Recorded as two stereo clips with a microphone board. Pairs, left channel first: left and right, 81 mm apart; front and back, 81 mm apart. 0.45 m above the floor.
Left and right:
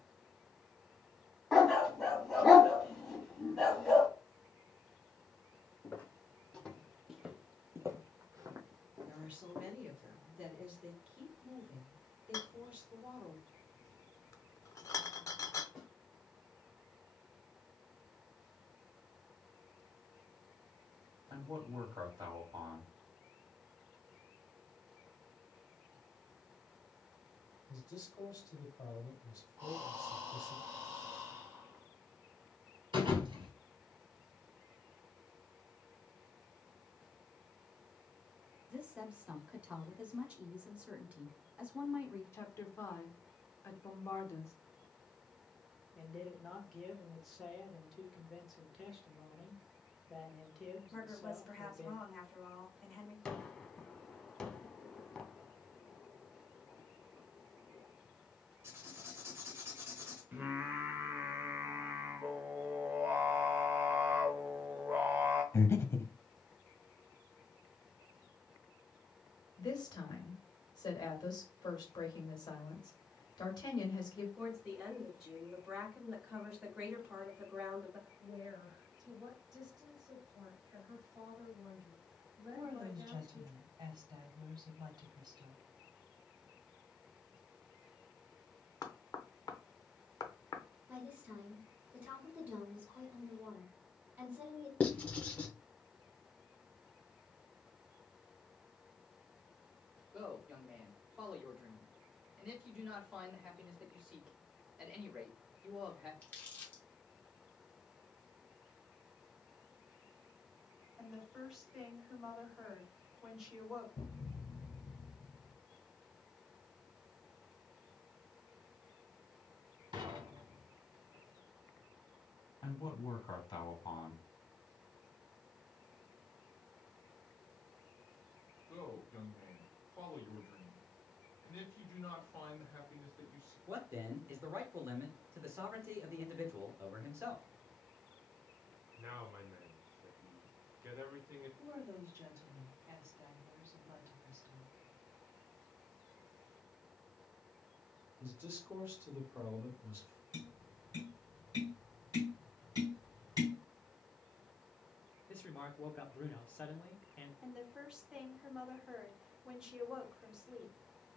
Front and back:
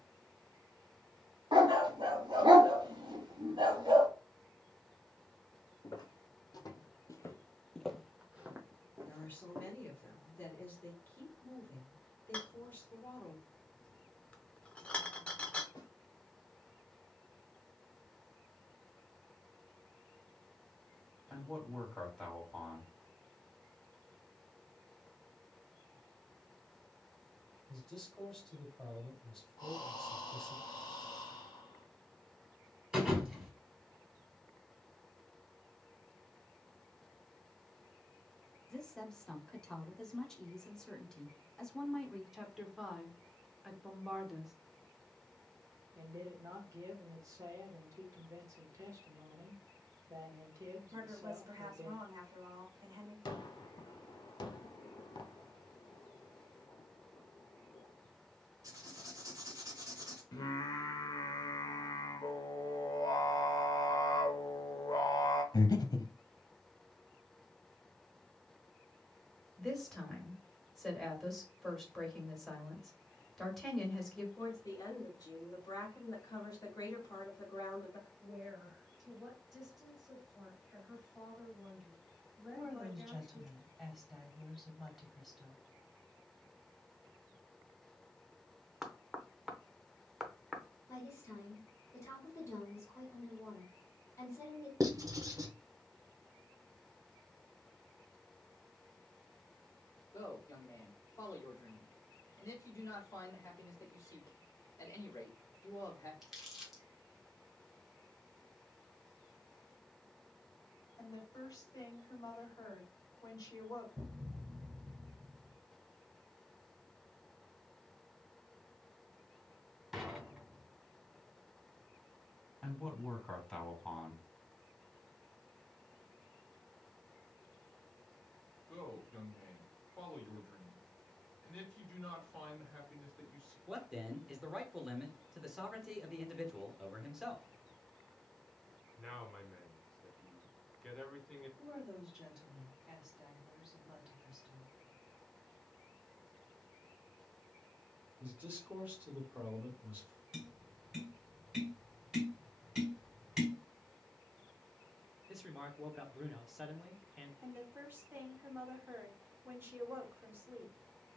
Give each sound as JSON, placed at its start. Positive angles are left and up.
{"t": 1.5, "sound": "a dog barking", "azimuth_deg": 180, "distance_m": 1.2}
{"t": 5.8, "sound": "footsteps", "azimuth_deg": 25, "distance_m": 1.0}
{"t": 9.1, "sound": "a woman speaking", "azimuth_deg": -35, "distance_m": 1.4}
{"t": 12.3, "sound": "a rattle", "azimuth_deg": 65, "distance_m": 0.6}
{"t": 15.8, "sound": "a snare drum", "azimuth_deg": -5, "distance_m": 2.0}
{"t": 21.3, "sound": "a man speaking", "azimuth_deg": -85, "distance_m": 1.9}
{"t": 27.7, "sound": "a man speaking", "azimuth_deg": 80, "distance_m": 2.0}
{"t": 29.6, "sound": "breathing", "azimuth_deg": -30, "distance_m": 1.7}
{"t": 32.9, "sound": "a thud", "azimuth_deg": -100, "distance_m": 1.9}
{"t": 38.7, "sound": "a woman speaking", "azimuth_deg": -65, "distance_m": 0.8}
{"t": 42.3, "sound": "a woman speaking", "azimuth_deg": 95, "distance_m": 0.8}
{"t": 46.0, "sound": "a man speaking", "azimuth_deg": 180, "distance_m": 1.2}
{"t": 50.9, "sound": "a woman speaking", "azimuth_deg": 180, "distance_m": 1.4}
{"t": 53.2, "sound": "a gunshot", "azimuth_deg": 10, "distance_m": 0.6}
{"t": 58.6, "sound": "writing", "azimuth_deg": -145, "distance_m": 1.2}
{"t": 60.3, "sound": "singing", "azimuth_deg": -25, "distance_m": 0.6}
{"t": 65.5, "sound": "breathing", "azimuth_deg": 35, "distance_m": 0.5}
{"t": 69.6, "sound": "a woman speaking", "azimuth_deg": 85, "distance_m": 1.7}
{"t": 74.4, "sound": "a woman speaking", "azimuth_deg": -10, "distance_m": 1.7}
{"t": 78.2, "sound": "a woman speaking", "azimuth_deg": -90, "distance_m": 2.5}
{"t": 82.5, "sound": "a woman speaking", "azimuth_deg": -95, "distance_m": 2.0}
{"t": 88.8, "sound": "knocking", "azimuth_deg": 95, "distance_m": 0.6}
{"t": 90.9, "sound": "a woman speaking", "azimuth_deg": -30, "distance_m": 1.7}
{"t": 94.8, "sound": "writing", "azimuth_deg": 155, "distance_m": 0.6}
{"t": 100.1, "sound": "a man speaking", "azimuth_deg": -20, "distance_m": 1.8}
{"t": 106.2, "sound": "crumpling", "azimuth_deg": 100, "distance_m": 1.2}
{"t": 111.0, "sound": "a woman speaking", "azimuth_deg": -10, "distance_m": 2.0}
{"t": 114.0, "sound": "a thud", "azimuth_deg": 125, "distance_m": 0.7}
{"t": 119.9, "sound": "dishes clattering", "azimuth_deg": -95, "distance_m": 2.0}
{"t": 122.6, "sound": "a man speaking", "azimuth_deg": 80, "distance_m": 1.9}
{"t": 128.7, "sound": "a man speaking", "azimuth_deg": 65, "distance_m": 1.3}
{"t": 133.7, "sound": "a man speaking", "azimuth_deg": -100, "distance_m": 0.9}
{"t": 139.0, "sound": "a man speaking", "azimuth_deg": -80, "distance_m": 1.0}
{"t": 141.6, "sound": "a woman speaking", "azimuth_deg": -105, "distance_m": 1.5}
{"t": 148.2, "sound": "a man speaking", "azimuth_deg": -125, "distance_m": 1.2}
{"t": 150.3, "sound": "tapping", "azimuth_deg": -100, "distance_m": 2.5}
{"t": 155.3, "sound": "a man speaking", "azimuth_deg": 95, "distance_m": 0.7}
{"t": 157.4, "sound": "a woman speaking", "azimuth_deg": -160, "distance_m": 0.9}